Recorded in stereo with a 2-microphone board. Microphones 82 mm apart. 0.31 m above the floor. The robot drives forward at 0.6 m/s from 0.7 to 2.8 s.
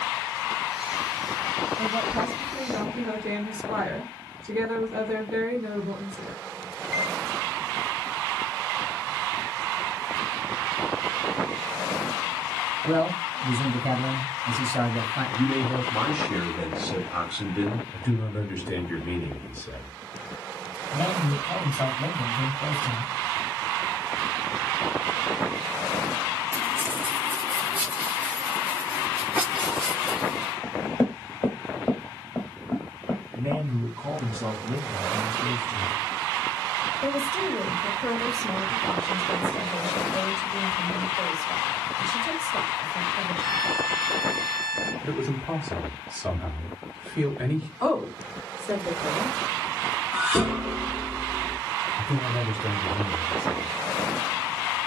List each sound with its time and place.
1.8 s a woman speaking: 50° right (ahead or behind), 3 m; by 6.4 s 45° right (ahead or behind), 3.5 m
6.8 s a microwave: 35° right (ahead or behind), 1.7 m
12.9 s a man speaking: 40° right (ahead or behind), 1.5 m
15.3 s a man speaking: 10° right (ahead or behind), 1.1 m
17.9 s a man speaking: 25° left (ahead or behind), 1.6 m
20.9 s a man speaking: 15° left (ahead or behind), 1.8 m
26.5 s footsteps: 30° right (ahead or behind), 0.6 m; by 30.5 s 15° right (ahead or behind), 3 m
30.6 s knocking: 20° left (ahead or behind), 1.3 m
33.4 s a man speaking: 35° right (ahead or behind), 2.5 m
37.0 s a woman speaking: 10° left (ahead or behind), 1.7 m
43.4 s a violin: 50° right (ahead or behind), 0.7 m
45.0 s a man speaking: 25° right (ahead or behind), 3 m
47.8 s a woman speaking: 20° right (ahead or behind), 2.5 m
50.1 s dishes clattering: 15° right (ahead or behind), 2 m
52.0 s a man speaking: 15° right (ahead or behind), 0.8 m